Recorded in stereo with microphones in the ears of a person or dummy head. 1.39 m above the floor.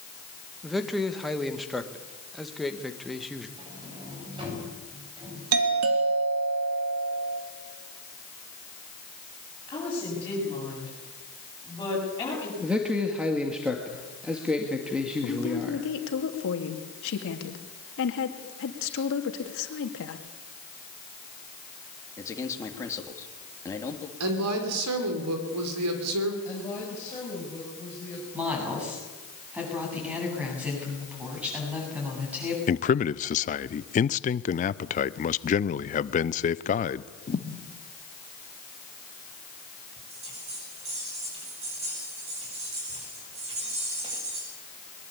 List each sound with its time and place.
0.6 s a man speaking: 5° left (ahead or behind), 1.7 m
3.6 s a sliding door: 30° right (ahead or behind), 9 m
5.5 s a doorbell: 70° right (ahead or behind), 3 m
9.7 s a woman speaking: 10° left (ahead or behind), 9.5 m
12.6 s a man speaking: 5° right (ahead or behind), 2 m
15.2 s a woman speaking: 70° left (ahead or behind), 3 m
22.2 s a man speaking: 15° left (ahead or behind), 3 m
24.2 s a woman speaking: 90° right, 4.5 m
26.4 s a woman speaking: 10° left (ahead or behind), 7 m
28.3 s a woman speaking: 10° right (ahead or behind), 9.5 m
32.7 s a man speaking: 40° left (ahead or behind), 0.7 m
37.3 s a thud: 30° left (ahead or behind), 1.7 m
40.0 s a bell: 25° right (ahead or behind), 8 m